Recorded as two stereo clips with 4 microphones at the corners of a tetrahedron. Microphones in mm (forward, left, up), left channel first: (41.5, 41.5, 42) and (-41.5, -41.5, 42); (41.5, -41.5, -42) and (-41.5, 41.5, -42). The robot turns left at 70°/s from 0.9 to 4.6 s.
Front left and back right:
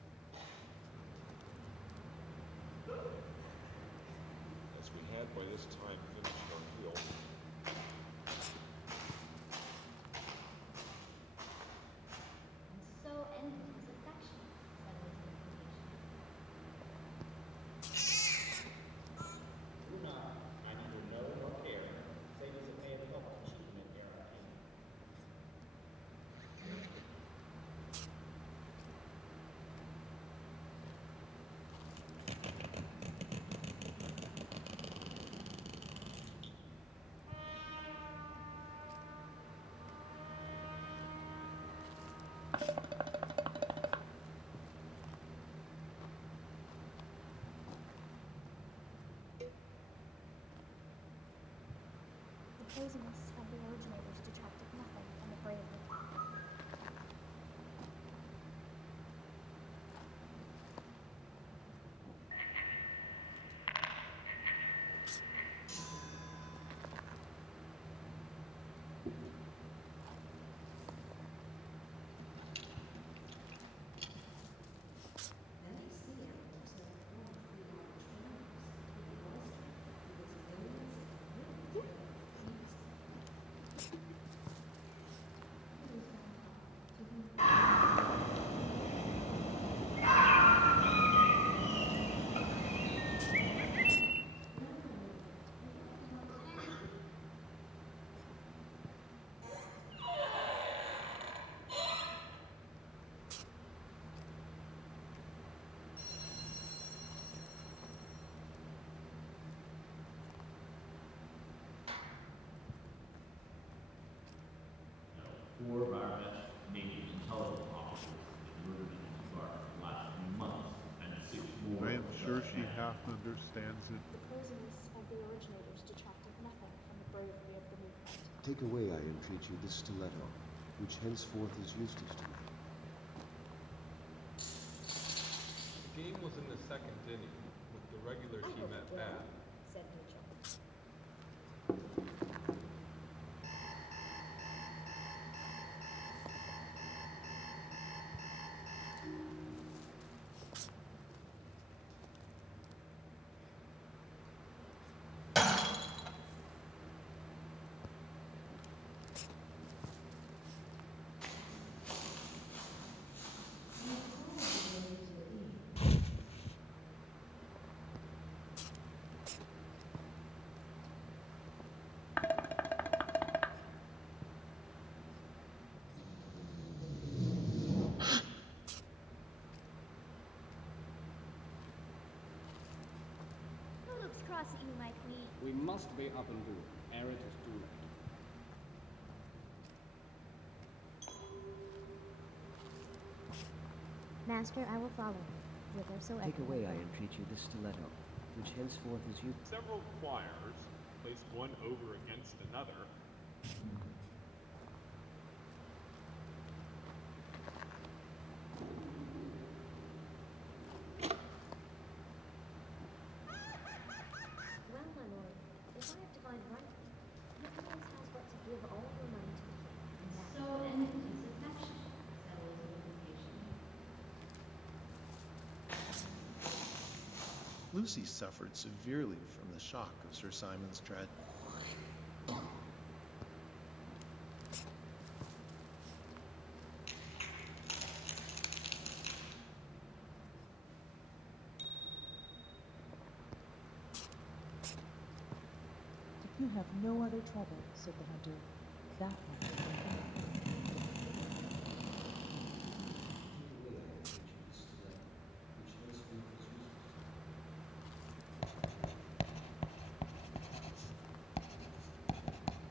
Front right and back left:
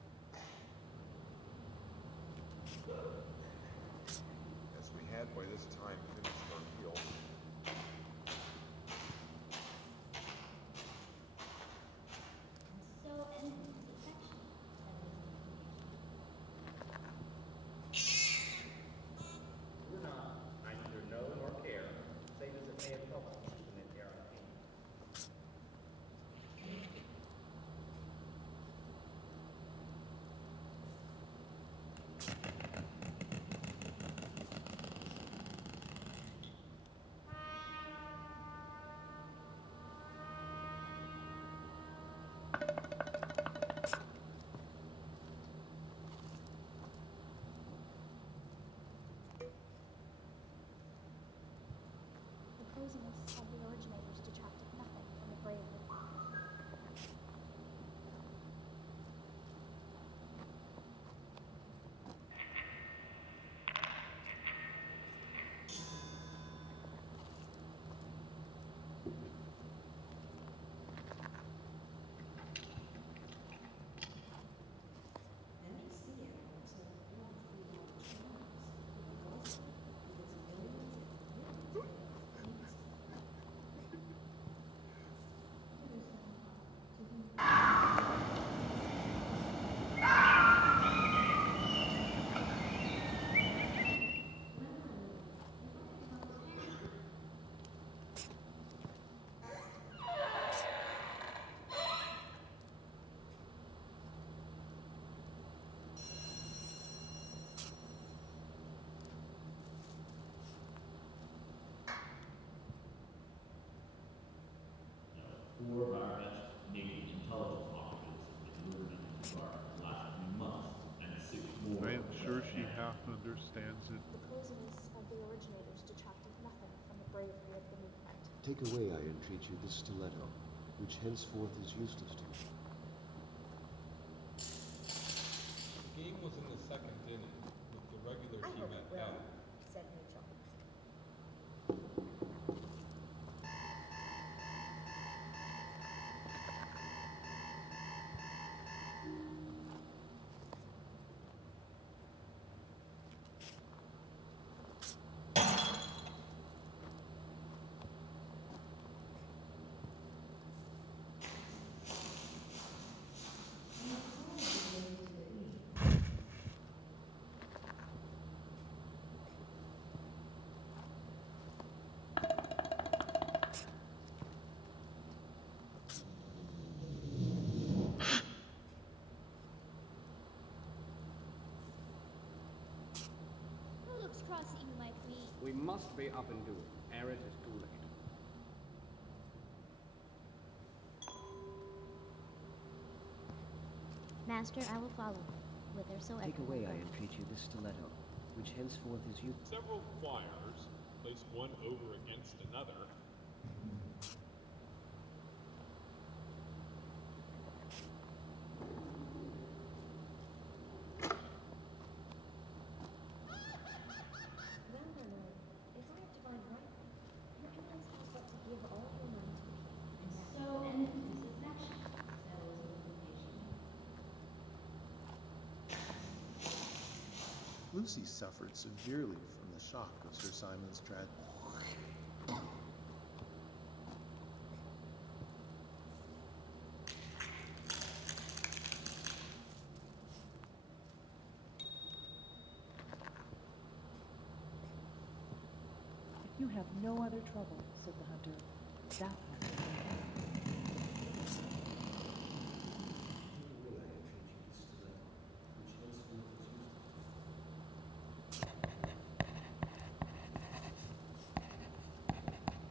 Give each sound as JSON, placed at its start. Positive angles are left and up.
{"t": 0.3, "sound": "tearing paper", "azimuth_deg": -110, "distance_m": 7.5}
{"t": 2.9, "sound": "a giggle", "azimuth_deg": 130, "distance_m": 8.0}
{"t": 4.7, "sound": "a man speaking", "azimuth_deg": -105, "distance_m": 2.5}
{"t": 6.2, "sound": "footsteps", "azimuth_deg": -75, "distance_m": 5.0}
{"t": 12.7, "sound": "a woman speaking", "azimuth_deg": 130, "distance_m": 3.5}
{"t": 17.9, "sound": "a baby crying", "azimuth_deg": -20, "distance_m": 1.9}
{"t": 19.9, "sound": "a man speaking", "azimuth_deg": -110, "distance_m": 8.0}
{"t": 26.3, "sound": "a squeak", "azimuth_deg": 165, "distance_m": 2.5}
{"t": 32.0, "sound": "a zipper", "azimuth_deg": -155, "distance_m": 1.9}
{"t": 37.3, "sound": "a trumpet", "azimuth_deg": -100, "distance_m": 6.5}
{"t": 42.5, "sound": "dishes clattering", "azimuth_deg": -120, "distance_m": 0.5}
{"t": 49.4, "sound": "a cowbell", "azimuth_deg": -155, "distance_m": 1.0}
{"t": 52.6, "sound": "a woman speaking", "azimuth_deg": 170, "distance_m": 1.5}
{"t": 55.9, "sound": "a bird", "azimuth_deg": 95, "distance_m": 1.9}
{"t": 62.3, "sound": "a bicycle bell", "azimuth_deg": 95, "distance_m": 3.5}
{"t": 65.7, "sound": "a chime", "azimuth_deg": 110, "distance_m": 5.0}
{"t": 69.0, "sound": "chewing", "azimuth_deg": -150, "distance_m": 1.9}
{"t": 75.5, "sound": "a woman speaking", "azimuth_deg": 100, "distance_m": 10.0}
{"t": 81.7, "sound": "a giggle", "azimuth_deg": 70, "distance_m": 0.9}
{"t": 85.8, "sound": "a woman speaking", "azimuth_deg": 90, "distance_m": 6.5}
{"t": 87.4, "sound": "a scream", "azimuth_deg": 40, "distance_m": 4.5}
{"t": 93.0, "sound": "a bird", "azimuth_deg": -60, "distance_m": 1.4}
{"t": 94.5, "sound": "a woman speaking", "azimuth_deg": 60, "distance_m": 8.0}
{"t": 96.3, "sound": "a sneeze", "azimuth_deg": 125, "distance_m": 5.5}
{"t": 99.4, "sound": "a squeak", "azimuth_deg": -100, "distance_m": 5.0}
{"t": 106.0, "sound": "a bell", "azimuth_deg": -60, "distance_m": 8.0}
{"t": 111.9, "sound": "a clap", "azimuth_deg": -165, "distance_m": 2.5}
{"t": 115.1, "sound": "a man speaking", "azimuth_deg": -60, "distance_m": 6.0}
{"t": 121.8, "sound": "a man speaking", "azimuth_deg": 85, "distance_m": 0.5}
{"t": 124.1, "sound": "a woman speaking", "azimuth_deg": 5, "distance_m": 2.5}
{"t": 128.4, "sound": "a man speaking", "azimuth_deg": 95, "distance_m": 1.0}
{"t": 134.4, "sound": "keys jangling", "azimuth_deg": 0, "distance_m": 7.5}
{"t": 135.8, "sound": "a man speaking", "azimuth_deg": -35, "distance_m": 3.0}
{"t": 138.4, "sound": "a woman speaking", "azimuth_deg": 70, "distance_m": 3.0}
{"t": 141.7, "sound": "knocking", "azimuth_deg": 115, "distance_m": 1.3}
{"t": 143.4, "sound": "an alarm clock", "azimuth_deg": -125, "distance_m": 5.5}
{"t": 149.0, "sound": "a ringtone", "azimuth_deg": -30, "distance_m": 4.5}
{"t": 155.3, "sound": "breaking glass", "azimuth_deg": 135, "distance_m": 3.0}
{"t": 161.2, "sound": "footsteps", "azimuth_deg": -40, "distance_m": 8.5}
{"t": 163.8, "sound": "a woman speaking", "azimuth_deg": 5, "distance_m": 8.0}
{"t": 165.8, "sound": "a thud", "azimuth_deg": 65, "distance_m": 0.6}
{"t": 172.2, "sound": "dishes clattering", "azimuth_deg": -30, "distance_m": 0.7}
{"t": 176.0, "sound": "tape being pulled", "azimuth_deg": 105, "distance_m": 6.0}
{"t": 178.0, "sound": "a gasp", "azimuth_deg": -120, "distance_m": 0.7}
{"t": 183.9, "sound": "a woman speaking", "azimuth_deg": 115, "distance_m": 1.3}
{"t": 185.4, "sound": "a man speaking", "azimuth_deg": 60, "distance_m": 1.1}
{"t": 191.0, "sound": "a clink", "azimuth_deg": 55, "distance_m": 2.0}
{"t": 194.3, "sound": "a woman speaking", "azimuth_deg": -125, "distance_m": 0.6}
{"t": 196.2, "sound": "a man speaking", "azimuth_deg": -90, "distance_m": 0.8}
{"t": 199.4, "sound": "a man speaking", "azimuth_deg": 160, "distance_m": 2.0}
{"t": 203.4, "sound": "breathing", "azimuth_deg": 70, "distance_m": 5.5}
{"t": 208.6, "sound": "a drawer", "azimuth_deg": -110, "distance_m": 0.9}
{"t": 213.3, "sound": "laughter", "azimuth_deg": -20, "distance_m": 1.5}
{"t": 214.7, "sound": "a woman speaking", "azimuth_deg": 140, "distance_m": 2.5}
{"t": 220.0, "sound": "a woman speaking", "azimuth_deg": -55, "distance_m": 8.5}
{"t": 225.7, "sound": "footsteps", "azimuth_deg": -30, "distance_m": 7.0}
{"t": 227.7, "sound": "a man speaking", "azimuth_deg": -50, "distance_m": 0.9}
{"t": 231.2, "sound": "throat clearing", "azimuth_deg": -175, "distance_m": 3.0}
{"t": 236.9, "sound": "a crack", "azimuth_deg": 70, "distance_m": 4.0}
{"t": 238.4, "sound": "crushing", "azimuth_deg": 20, "distance_m": 0.7}
{"t": 241.6, "sound": "a bicycle bell", "azimuth_deg": -145, "distance_m": 4.0}
{"t": 246.2, "sound": "a woman speaking", "azimuth_deg": 20, "distance_m": 1.0}
{"t": 249.1, "sound": "a zipper", "azimuth_deg": 10, "distance_m": 6.0}
{"t": 253.3, "sound": "a man speaking", "azimuth_deg": 70, "distance_m": 8.5}
{"t": 258.4, "sound": "writing", "azimuth_deg": 60, "distance_m": 0.9}